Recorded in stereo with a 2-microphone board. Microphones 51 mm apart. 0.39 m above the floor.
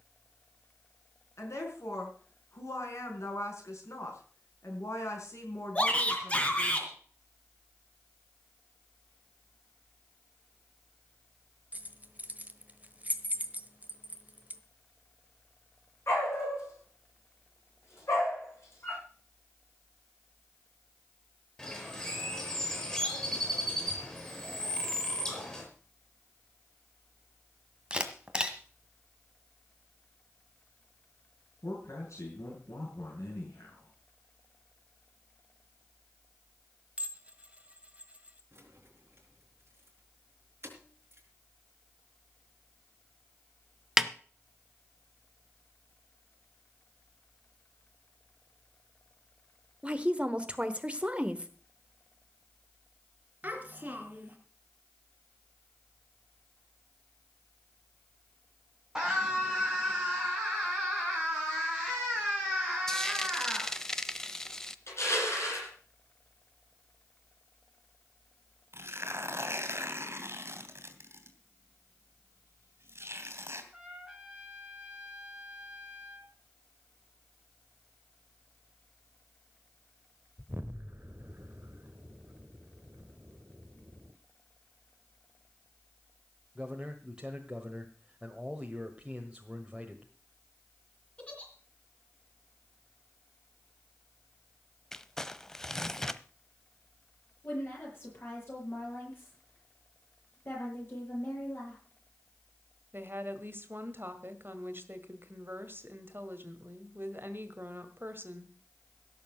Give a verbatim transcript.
And therefore, who I am thou askest not, and why I seem more joyous than thee. Poor Patsy won't want one anyhow. Why, he's almost twice her size. Awesome. Governor, Lieutenant Governor, and all the Europeans were invited. Wouldn't that have surprised old Marlanx? Beverly gave a merry laugh. They had at least one topic on which they could converse intelligently with any grown-up person.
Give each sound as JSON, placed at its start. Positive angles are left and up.
{"t": 1.4, "sound": "a woman speaking", "side_deg": 65, "distance_m": 5.5}
{"t": 5.8, "sound": "a shout", "side_deg": 25, "distance_m": 4.0}
{"t": 11.7, "sound": "keys jangling", "side_deg": -30, "distance_m": 1.1}
{"t": 16.1, "sound": "a dog barking", "side_deg": 60, "distance_m": 9.0}
{"t": 21.6, "sound": "a bird", "side_deg": 15, "distance_m": 5.5}
{"t": 27.9, "sound": "a camera shutter", "side_deg": -20, "distance_m": 1.7}
{"t": 31.6, "sound": "a man speaking", "side_deg": 65, "distance_m": 5.5}
{"t": 37.0, "sound": "dishes clattering", "side_deg": -30, "distance_m": 1.4}
{"t": 38.5, "sound": "keys jangling", "side_deg": -45, "distance_m": 4.0}
{"t": 44.0, "sound": "a snare drum", "side_deg": -5, "distance_m": 0.9}
{"t": 49.8, "sound": "a woman speaking", "side_deg": -25, "distance_m": 1.2}
{"t": 53.4, "sound": "a child speaking", "side_deg": -30, "distance_m": 3.0}
{"t": 59.0, "sound": "a scream", "side_deg": -10, "distance_m": 4.0}
{"t": 62.9, "sound": "frying", "side_deg": 10, "distance_m": 0.9}
{"t": 64.9, "sound": "crushing", "side_deg": 60, "distance_m": 10.0}
{"t": 68.7, "sound": "tearing paper", "side_deg": -55, "distance_m": 2.5}
{"t": 73.7, "sound": "a trumpet", "side_deg": -15, "distance_m": 5.5}
{"t": 80.4, "sound": "an explosion", "side_deg": -45, "distance_m": 1.0}
{"t": 86.5, "sound": "a man speaking", "side_deg": -20, "distance_m": 1.4}
{"t": 91.2, "sound": "a giggle", "side_deg": 25, "distance_m": 3.5}
{"t": 94.9, "sound": "crumpling", "side_deg": 10, "distance_m": 0.7}
{"t": 97.4, "sound": "a woman speaking", "side_deg": 45, "distance_m": 10.0}
{"t": 102.9, "sound": "a woman speaking", "side_deg": -45, "distance_m": 1.7}